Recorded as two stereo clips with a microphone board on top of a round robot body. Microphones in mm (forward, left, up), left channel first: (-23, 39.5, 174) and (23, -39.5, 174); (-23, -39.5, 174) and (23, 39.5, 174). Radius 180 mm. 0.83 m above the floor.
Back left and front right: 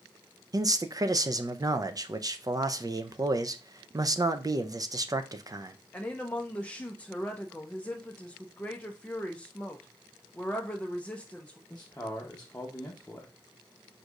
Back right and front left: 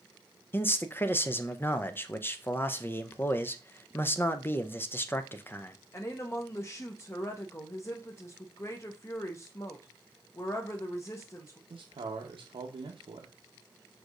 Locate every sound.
0.5 s a man speaking: 65° right, 0.6 m
5.9 s a woman speaking: 170° right, 0.7 m
11.7 s a man speaking: 45° left, 0.7 m